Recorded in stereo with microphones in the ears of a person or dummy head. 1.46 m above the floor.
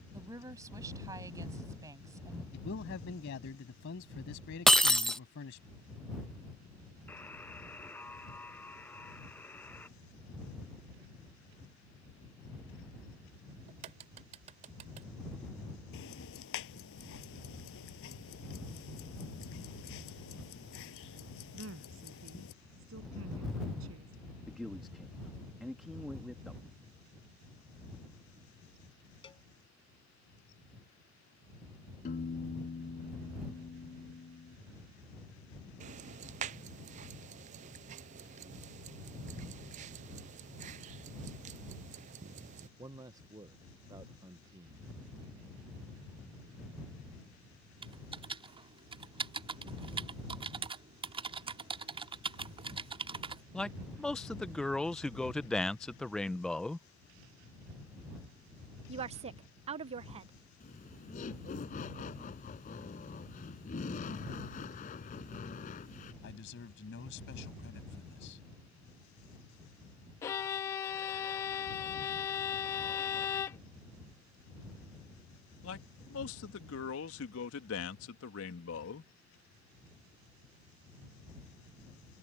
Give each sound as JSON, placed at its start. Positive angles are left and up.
{"t": 0.1, "sound": "a woman speaking", "side_deg": -25}
{"t": 2.5, "sound": "a man speaking", "side_deg": 70}
{"t": 4.7, "sound": "breaking glass", "side_deg": 0}
{"t": 7.1, "sound": "a buzzer", "side_deg": 10}
{"t": 13.7, "sound": "a crack", "side_deg": -40}
{"t": 15.9, "sound": "ticking", "side_deg": 75}
{"t": 21.5, "sound": "a woman speaking", "side_deg": -85}
{"t": 24.5, "sound": "a man speaking", "side_deg": 0}
{"t": 29.2, "sound": "a cowbell", "side_deg": 35}
{"t": 32.0, "sound": "a piano", "side_deg": 45}
{"t": 35.8, "sound": "ticking", "side_deg": -50}
{"t": 42.8, "sound": "a man speaking", "side_deg": -25}
{"t": 47.8, "sound": "typing on a keyboard", "side_deg": -25}
{"t": 53.5, "sound": "a man speaking", "side_deg": 5}
{"t": 58.9, "sound": "a woman speaking", "side_deg": -25}
{"t": 60.6, "sound": "laughter", "side_deg": 40}
{"t": 66.2, "sound": "a man speaking", "side_deg": 65}
{"t": 70.2, "sound": "a violin", "side_deg": 15}
{"t": 75.6, "sound": "a man speaking", "side_deg": 85}